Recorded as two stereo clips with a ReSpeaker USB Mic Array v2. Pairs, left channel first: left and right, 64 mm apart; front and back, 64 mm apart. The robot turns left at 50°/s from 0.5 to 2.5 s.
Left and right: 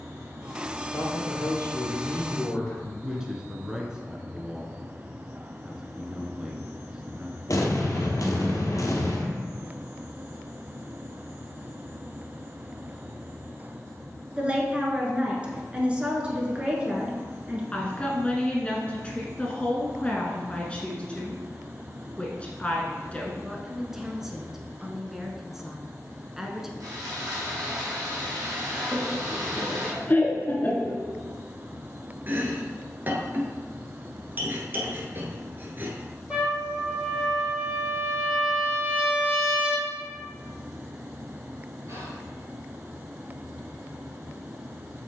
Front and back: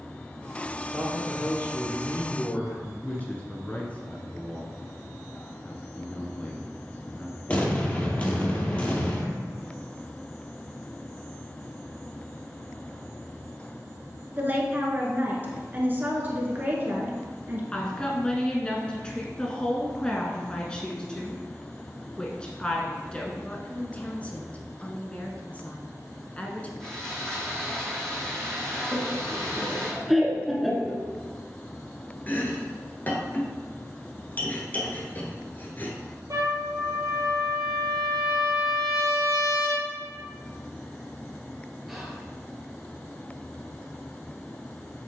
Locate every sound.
0.8 s a man speaking: 100° left, 2.5 m; by 2.7 s 15° left, 2.5 m
2.8 s a man speaking: 25° right, 1.3 m
7.5 s an explosion: 65° left, 1.3 m
14.4 s a woman speaking: 145° right, 1.7 m
17.7 s a woman speaking: 55° left, 1.3 m
23.4 s a woman speaking: 15° right, 1.1 m
26.8 s sawing: 80° right, 3 m
28.9 s laughter: 95° left, 1.3 m
32.3 s chopping: 50° right, 1.2 m
36.3 s a trumpet: 160° right, 2 m
41.9 s whispering: 90° right, 2.5 m